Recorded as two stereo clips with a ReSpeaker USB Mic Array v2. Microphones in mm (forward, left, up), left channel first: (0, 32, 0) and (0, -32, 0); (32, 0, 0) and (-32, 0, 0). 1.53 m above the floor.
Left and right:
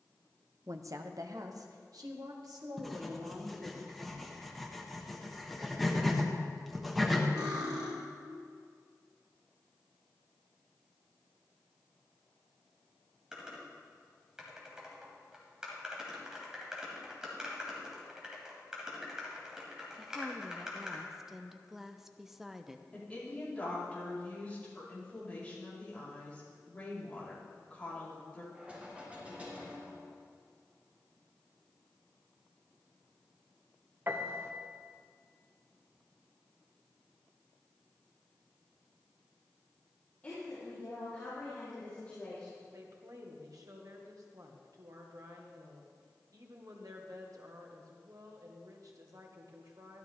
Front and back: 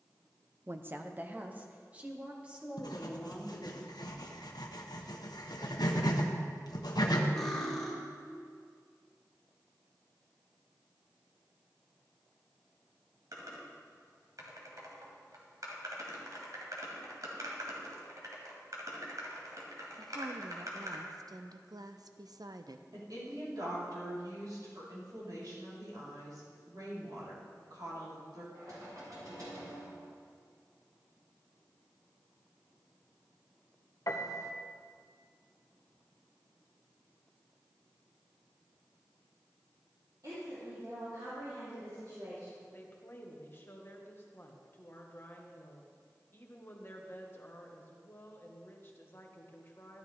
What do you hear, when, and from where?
0.7 s a woman speaking: 130° right, 0.7 m; by 3.8 s 105° right, 2.5 m
2.8 s writing: straight ahead, 1.1 m
7.4 s cutlery clinking: 85° right, 2.5 m
13.3 s typing on a keyboard: 170° right, 2.5 m
20.0 s a woman speaking: 175° right, 0.6 m
22.9 s a woman speaking: 160° left, 4 m
28.5 s knocking: 160° right, 4 m
34.1 s a piano: 35° right, 1.0 m
40.2 s a woman speaking: 160° left, 3.5 m
42.7 s a woman speaking: 60° right, 1.6 m